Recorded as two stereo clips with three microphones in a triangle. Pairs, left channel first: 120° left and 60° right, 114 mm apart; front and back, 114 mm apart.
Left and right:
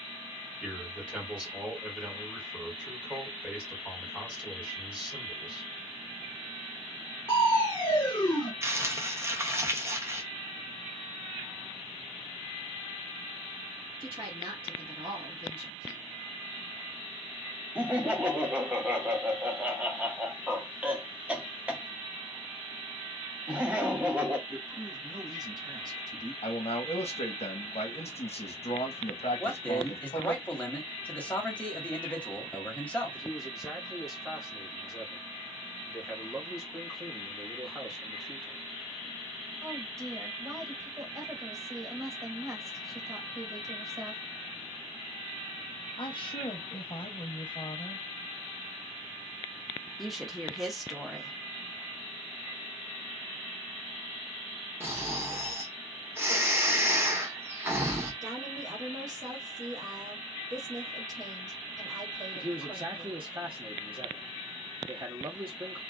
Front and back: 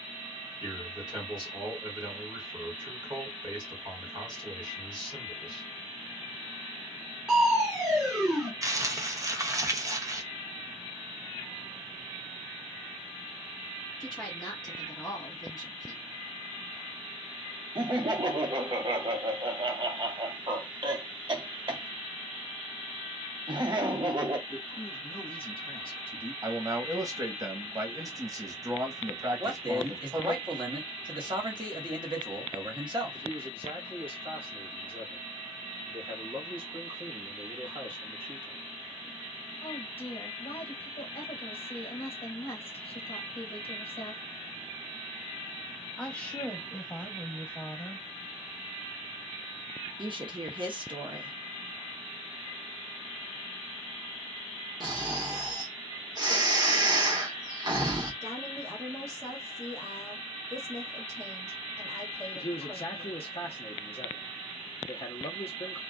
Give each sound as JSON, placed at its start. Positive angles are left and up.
{"t": 0.6, "sound": "a man speaking", "azimuth_deg": -140, "distance_m": 1.8}
{"t": 7.3, "sound": "crushing", "azimuth_deg": 100, "distance_m": 1.1}
{"t": 8.6, "sound": "crumpling", "azimuth_deg": -120, "distance_m": 0.6}
{"t": 14.0, "sound": "a woman speaking", "azimuth_deg": -85, "distance_m": 1.2}
{"t": 17.8, "sound": "laughter", "azimuth_deg": -135, "distance_m": 0.8}
{"t": 24.5, "sound": "a man speaking", "azimuth_deg": -15, "distance_m": 1.1}
{"t": 26.4, "sound": "a man speaking", "azimuth_deg": 125, "distance_m": 1.0}
{"t": 29.4, "sound": "a man speaking", "azimuth_deg": -170, "distance_m": 1.2}
{"t": 33.1, "sound": "a man speaking", "azimuth_deg": -145, "distance_m": 1.2}
{"t": 39.6, "sound": "a woman speaking", "azimuth_deg": 0, "distance_m": 1.1}
{"t": 46.0, "sound": "a woman speaking", "azimuth_deg": 85, "distance_m": 0.7}
{"t": 50.0, "sound": "a woman speaking", "azimuth_deg": -150, "distance_m": 0.8}
{"t": 54.8, "sound": "snoring", "azimuth_deg": -130, "distance_m": 0.9}
{"t": 58.2, "sound": "a woman speaking", "azimuth_deg": -115, "distance_m": 1.5}
{"t": 62.4, "sound": "a man speaking", "azimuth_deg": -25, "distance_m": 0.6}